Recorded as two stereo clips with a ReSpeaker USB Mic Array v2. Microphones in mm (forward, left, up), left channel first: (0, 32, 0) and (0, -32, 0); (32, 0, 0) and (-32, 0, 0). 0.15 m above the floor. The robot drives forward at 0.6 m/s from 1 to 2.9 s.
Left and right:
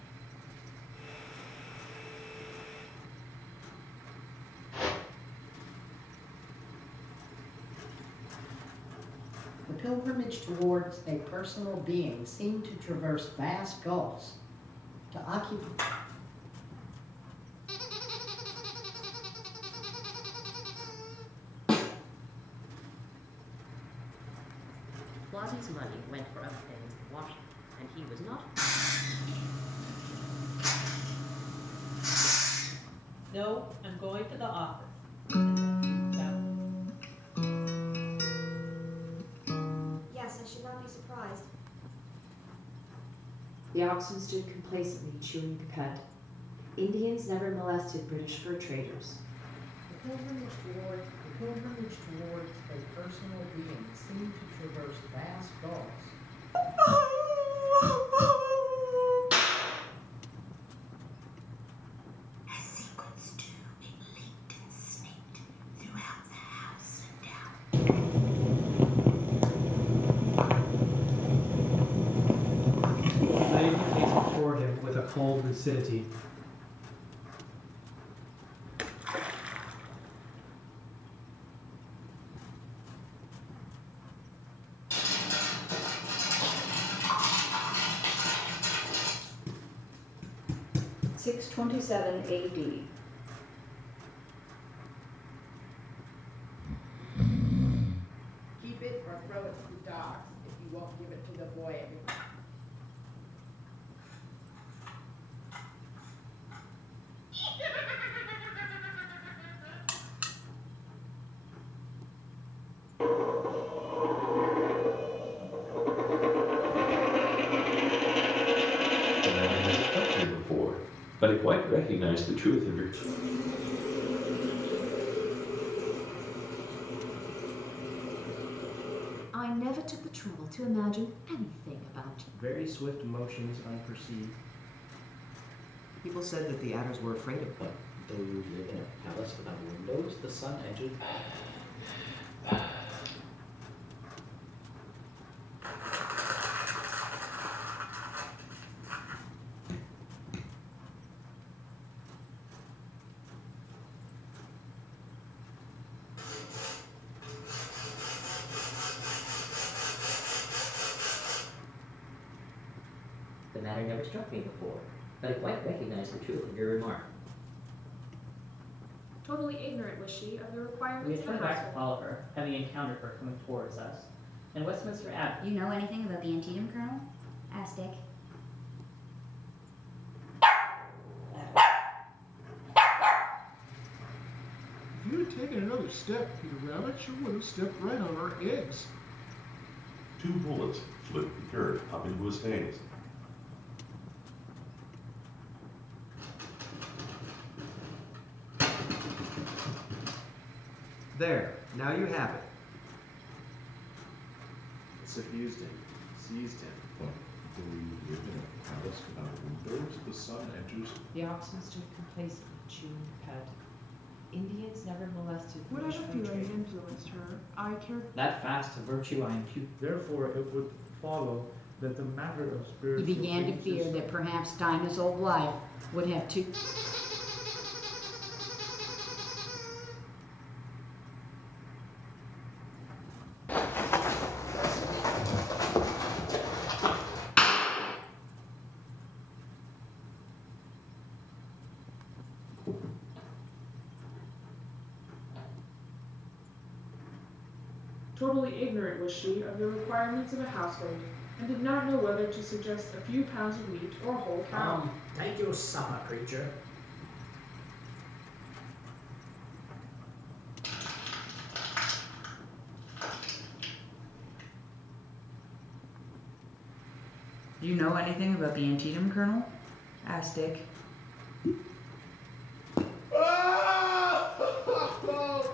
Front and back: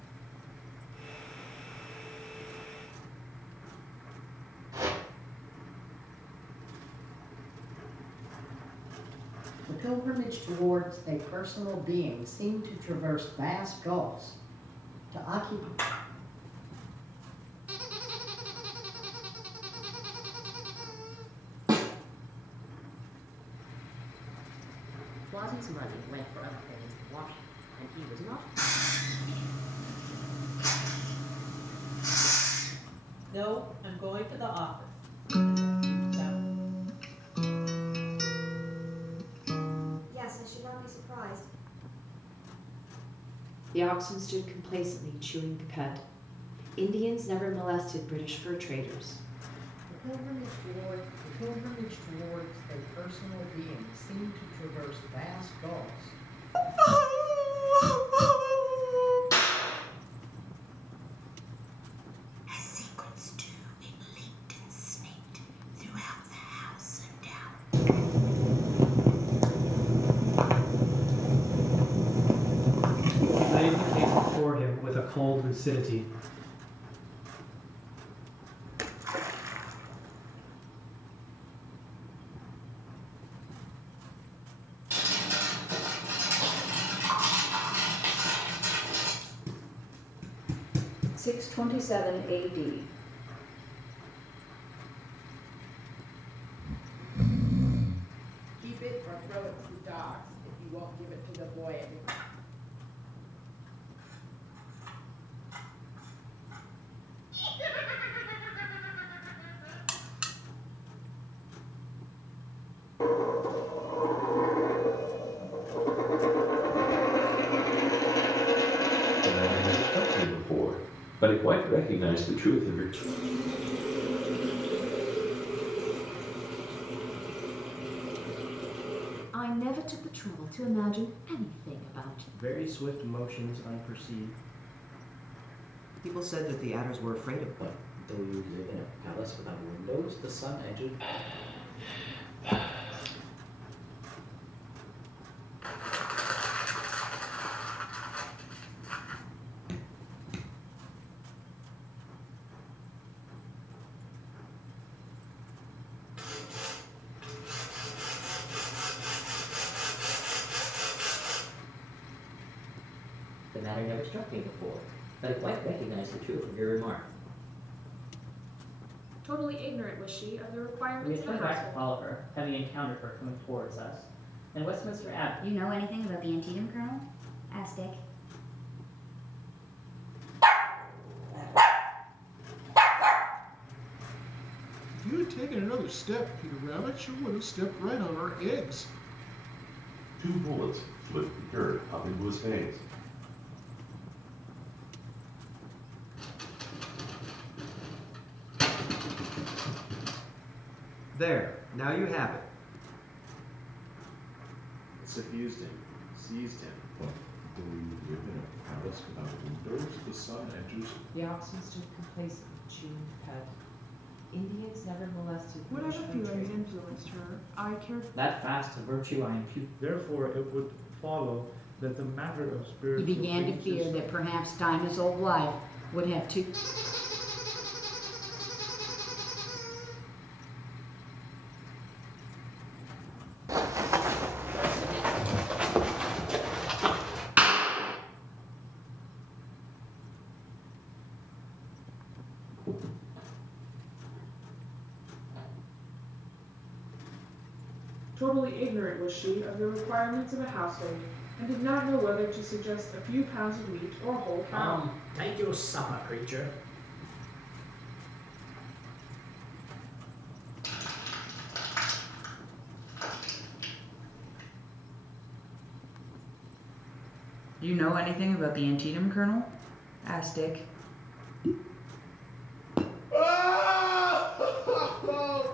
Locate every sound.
4.7 s a whoosh: 170° left, 5.5 m
9.7 s a woman speaking: straight behind, 4.5 m
15.8 s a camera shutter: 45° left, 3.5 m
17.7 s a squeak: 140° left, 0.9 m
21.7 s a snare drum: 165° left, 2 m
25.3 s a woman speaking: 165° right, 1.7 m
28.6 s a hiss: 5° right, 4.5 m
33.3 s a woman speaking: 155° right, 3.5 m
35.3 s a guitar: 75° left, 0.6 m
40.1 s a woman speaking: 165° left, 3.5 m
43.7 s a woman speaking: 80° right, 1.9 m
49.9 s a woman speaking: 175° left, 3.5 m
51.2 s a woman speaking: 65° right, 2.5 m
56.5 s crying: 90° right, 0.7 m
59.3 s a clap: 20° right, 3.5 m
62.5 s whispering: 110° left, 1.2 m
67.7 s boiling: 145° right, 0.8 m
73.4 s a man speaking: 45° right, 1.7 m
78.7 s a splash: 155° right, 0.6 m
84.9 s dripping: 135° left, 3 m
89.2 s tape being pulled: 140° right, 3 m
91.2 s a woman speaking: 30° left, 4.5 m
96.6 s snoring: 150° right, 0.9 m
98.6 s a woman speaking: 140° left, 2.5 m
102.1 s a camera shutter: 150° left, 5 m
107.3 s laughter: 15° left, 5 m
109.9 s a buzzer: 125° right, 0.9 m
113.0 s a dropped coin: 10° right, 0.8 m
119.2 s a man speaking: 5° left, 3.5 m
122.9 s a running tap: 100° left, 2.5 m
129.3 s a woman speaking: 20° left, 1.2 m
132.3 s a man speaking: 35° left, 1.3 m
136.0 s a man speaking: 140° left, 1.3 m
137.6 s a man speaking: 160° right, 3.5 m
141.0 s breathing: 80° left, 1.7 m
145.6 s crushing: 60° right, 0.7 m
149.7 s dripping: 105° left, 1.6 m
156.2 s sawing: 110° left, 3 m
163.5 s a man speaking: 160° right, 2.0 m
169.2 s a woman speaking: 130° left, 1.6 m
171.0 s a man speaking: 15° right, 4.5 m
175.4 s a woman speaking: 35° right, 2 m
180.4 s a dog barking: 160° right, 1.7 m
184.9 s a man speaking: 85° left, 1.1 m
190.2 s a man speaking: 175° left, 4.5 m
196.2 s a rattle: 70° right, 1.1 m
201.1 s a man speaking: 45° left, 1.3 m
205.0 s a man speaking: 135° left, 3.5 m
207.0 s a man speaking: 155° left, 3 m
211.1 s a woman speaking: 10° right, 3 m
215.7 s a woman speaking: 140° right, 1.1 m
218.2 s a man speaking: 175° left, 4.5 m
219.8 s a man speaking: 125° right, 1.7 m
223.0 s a woman speaking: 40° right, 1.2 m
226.5 s a squeak: 15° left, 5.5 m
233.5 s running footsteps: 155° left, 0.9 m; by 237.3 s 100° left, 2.5 m
237.4 s a clap: 145° left, 1.0 m
242.5 s a crack: 170° left, 3 m
248.2 s a woman speaking: 175° left, 1.7 m
254.5 s a man speaking: 115° right, 2 m
260.6 s crumpling: 30° left, 4.5 m
267.6 s a woman speaking: 50° left, 1.3 m
271.4 s a pop: 110° left, 1.2 m
273.1 s crying: 40° left, 3.5 m